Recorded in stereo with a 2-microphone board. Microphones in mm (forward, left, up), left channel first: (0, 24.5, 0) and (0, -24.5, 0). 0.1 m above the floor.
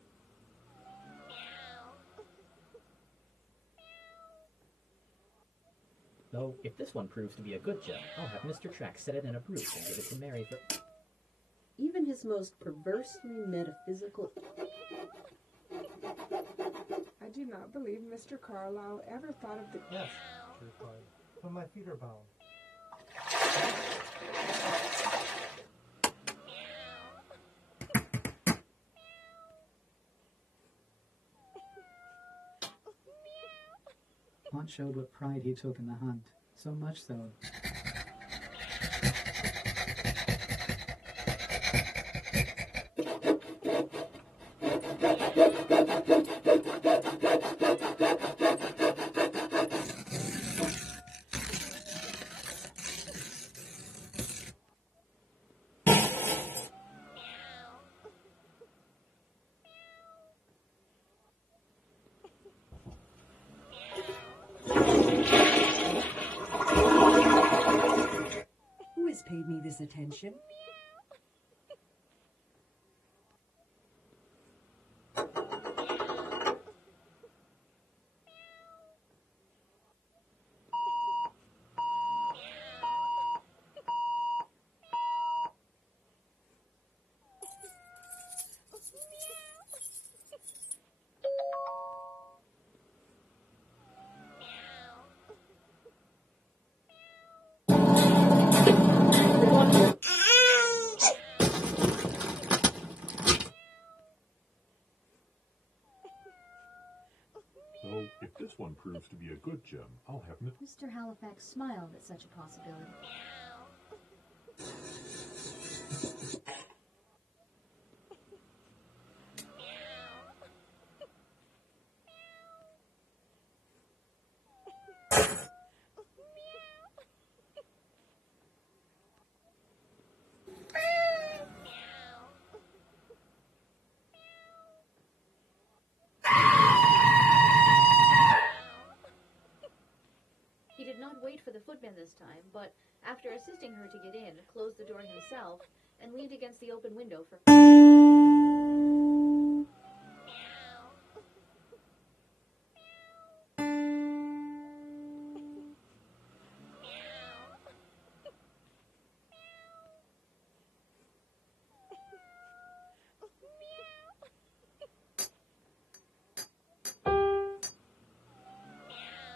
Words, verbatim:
Though, if this one proves to be a good gem, I'll have Mister Track set it in a brooch and give it to Mary for... Even his most perversely metaphysical... I do not believe Mister Carlyle ever thought of the... Yes, she replied. When my feet are bound. Aunt showed what pride he took in the hunt, so much so. Paid me this attention. So, if this one proves to be a good gem, I'll have it. Mister Halifax smiled at such a possibility. Wait for the footman this time, but after assisting her to get in, closed the door himself and leaned against the open window for...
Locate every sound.
6.3 s a man speaking: 30° right (ahead or behind), 1.9 m
9.6 s tape being pulled: 15° left (ahead or behind), 0.9 m
11.8 s a woman speaking: 30° left (ahead or behind), 1.2 m
14.4 s sawing: 35° left (ahead or behind), 1.5 m
17.2 s a woman speaking: 5° right (ahead or behind), 1.3 m
19.9 s a man speaking: 45° left (ahead or behind), 2 m
22.9 s a splash: 15° right (ahead or behind), 1.8 m
26.0 s crumpling: 15° left (ahead or behind), 1.0 m
27.8 s a zipper: 45° left (ahead or behind), 0.6 m
32.6 s a snare drum: 20° right (ahead or behind), 1.6 m
34.5 s a man speaking: 5° right (ahead or behind), 1.7 m
37.4 s breathing: 10° left (ahead or behind), 2 m
43.0 s sawing: 20° left (ahead or behind), 1.4 m
49.8 s tearing paper: 10° right (ahead or behind), 0.5 m
55.9 s breaking glass: 45° left (ahead or behind), 1.1 m
62.7 s a toilet flushing: 30° left (ahead or behind), 0.7 m
69.0 s a woman speaking: 40° left (ahead or behind), 2 m
75.2 s dishes clattering: 55° left (ahead or behind), 1.8 m
80.7 s an alarm: 5° right (ahead or behind), 0.8 m
87.4 s keys jangling: 40° left (ahead or behind), 1.1 m
91.2 s a ringtone: 30° left (ahead or behind), 0.9 m
97.7 s hammering: 35° left (ahead or behind), 0.7 m
100.0 s a baby crying: 50° left (ahead or behind), 0.7 m
101.4 s crumpling: 25° right (ahead or behind), 0.9 m
107.8 s a man speaking: 40° left (ahead or behind), 1.8 m
110.6 s a woman speaking: 20° left (ahead or behind), 1.1 m
114.6 s scissors: 15° left (ahead or behind), 2 m
116.5 s tearing paper: 40° right (ahead or behind), 0.7 m
119.4 s a splash: 10° left (ahead or behind), 1.0 m
125.1 s a gunshot: 80° left, 1.6 m
130.5 s a cat meowing: 25° right (ahead or behind), 0.7 m
136.2 s a scream: 30° left (ahead or behind), 1.6 m
140.8 s a woman speaking: 25° left (ahead or behind), 1.5 m
147.5 s a guitar: 60° left (ahead or behind), 0.8 m
153.6 s a guitar: 30° right (ahead or behind), 0.7 m
165.2 s a clink: 20° right (ahead or behind), 1.0 m
167.1 s a piano: 20° left (ahead or behind), 0.9 m